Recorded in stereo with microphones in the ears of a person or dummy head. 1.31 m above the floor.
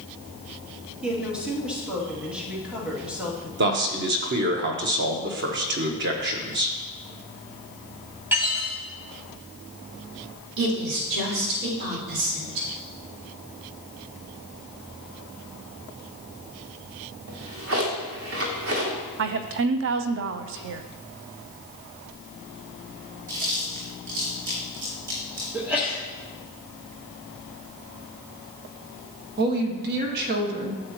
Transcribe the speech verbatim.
He had no sooner spoken than she recovered herself. Thus, it is clear how to solve the first two objections. It is just the opposite. I have ten thousand dollars here. Oh, you dear children,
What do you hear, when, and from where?
1.0 s a woman speaking: 5° right (ahead or behind), 2.5 m
3.6 s a man speaking: 50° right (ahead or behind), 1.1 m
8.3 s dishes clattering: 10° right (ahead or behind), 0.9 m
10.6 s a woman speaking: 60° right (ahead or behind), 4 m
17.3 s a drawer: 65° right (ahead or behind), 1.7 m
19.2 s a woman speaking: 60° right (ahead or behind), 0.5 m
23.3 s chewing: 60° right (ahead or behind), 3 m
25.5 s a sneeze: 5° right (ahead or behind), 1.3 m
29.4 s a woman speaking: 55° right (ahead or behind), 1.5 m